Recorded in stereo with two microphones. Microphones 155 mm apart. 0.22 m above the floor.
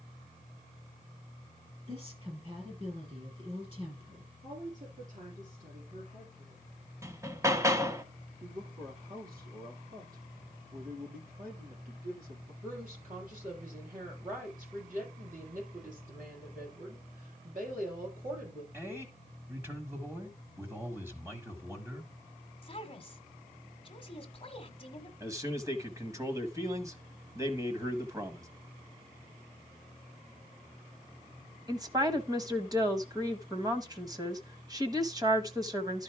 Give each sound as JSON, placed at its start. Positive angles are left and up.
{"t": 1.9, "sound": "a woman speaking", "side_deg": -35, "distance_m": 5.5}
{"t": 4.4, "sound": "a woman speaking", "side_deg": -55, "distance_m": 4.0}
{"t": 7.0, "sound": "hammering", "side_deg": -20, "distance_m": 0.8}
{"t": 8.4, "sound": "a man speaking", "side_deg": -65, "distance_m": 6.5}
{"t": 12.6, "sound": "a woman speaking", "side_deg": -60, "distance_m": 8.0}
{"t": 18.7, "sound": "a man speaking", "side_deg": -15, "distance_m": 1.4}
{"t": 22.6, "sound": "a woman speaking", "side_deg": 35, "distance_m": 1.3}
{"t": 25.2, "sound": "a man speaking", "side_deg": -20, "distance_m": 1.2}
{"t": 31.7, "sound": "a woman speaking", "side_deg": -25, "distance_m": 1.1}